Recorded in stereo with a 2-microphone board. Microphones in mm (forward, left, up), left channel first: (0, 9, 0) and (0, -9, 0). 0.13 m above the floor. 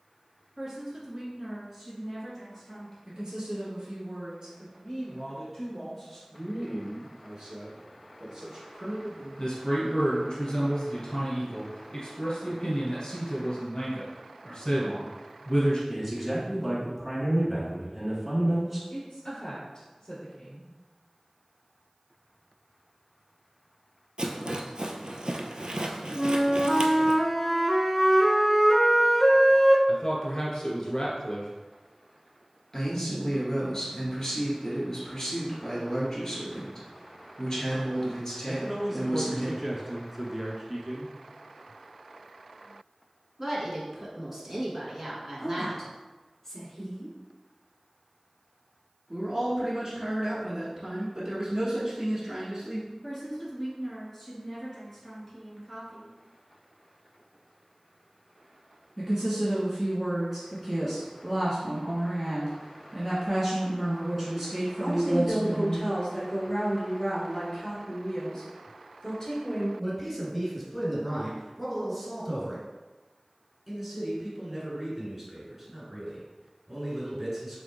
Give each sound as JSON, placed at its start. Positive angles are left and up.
{"t": 0.6, "sound": "a woman speaking", "side_deg": -40, "distance_m": 1.7}
{"t": 3.0, "sound": "a woman speaking", "side_deg": -55, "distance_m": 1.9}
{"t": 4.8, "sound": "a man speaking", "side_deg": -5, "distance_m": 1.7}
{"t": 6.3, "sound": "a man speaking", "side_deg": -50, "distance_m": 2.0}
{"t": 9.4, "sound": "a man speaking", "side_deg": 40, "distance_m": 1.4}
{"t": 15.9, "sound": "a man speaking", "side_deg": 0, "distance_m": 1.1}
{"t": 18.9, "sound": "a woman speaking", "side_deg": 30, "distance_m": 1.5}
{"t": 24.2, "sound": "a rattle", "side_deg": -65, "distance_m": 0.5}
{"t": 26.1, "sound": "a flute", "side_deg": 5, "distance_m": 0.6}
{"t": 29.9, "sound": "a man speaking", "side_deg": 35, "distance_m": 1.4}
{"t": 32.7, "sound": "a man speaking", "side_deg": 20, "distance_m": 1.8}
{"t": 38.5, "sound": "a man speaking", "side_deg": -10, "distance_m": 1.2}
{"t": 43.4, "sound": "a woman speaking", "side_deg": -20, "distance_m": 1.2}
{"t": 45.4, "sound": "a woman speaking", "side_deg": 15, "distance_m": 1.9}
{"t": 49.1, "sound": "a man speaking", "side_deg": -30, "distance_m": 1.5}
{"t": 53.0, "sound": "a woman speaking", "side_deg": 0, "distance_m": 1.9}
{"t": 59.0, "sound": "a woman speaking", "side_deg": -15, "distance_m": 1.3}
{"t": 64.8, "sound": "a woman speaking", "side_deg": 30, "distance_m": 1.7}
{"t": 69.8, "sound": "a man speaking", "side_deg": 5, "distance_m": 1.8}
{"t": 73.7, "sound": "a man speaking", "side_deg": -15, "distance_m": 1.8}